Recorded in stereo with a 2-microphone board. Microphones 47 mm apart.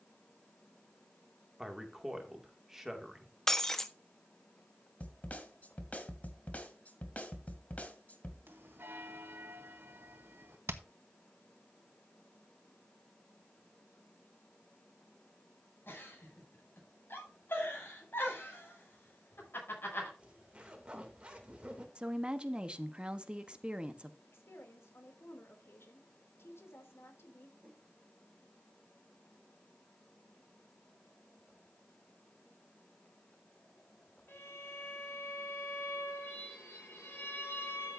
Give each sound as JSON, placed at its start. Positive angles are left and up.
{"t": 1.6, "sound": "a man speaking", "side_deg": -10, "distance_m": 2.5}
{"t": 3.5, "sound": "breaking glass", "side_deg": 10, "distance_m": 1.0}
{"t": 5.0, "sound": "a snare drum", "side_deg": 35, "distance_m": 2.0}
{"t": 8.5, "sound": "a bell", "side_deg": -60, "distance_m": 2.5}
{"t": 10.7, "sound": "hammering", "side_deg": -75, "distance_m": 1.3}
{"t": 15.9, "sound": "a giggle", "side_deg": 55, "distance_m": 7.5}
{"t": 20.2, "sound": "a zipper", "side_deg": -25, "distance_m": 3.0}
{"t": 21.9, "sound": "a woman speaking", "side_deg": -25, "distance_m": 1.2}
{"t": 24.3, "sound": "a woman speaking", "side_deg": 70, "distance_m": 3.0}
{"t": 27.6, "sound": "a whoosh", "side_deg": -35, "distance_m": 4.5}
{"t": 34.3, "sound": "a violin", "side_deg": 65, "distance_m": 6.5}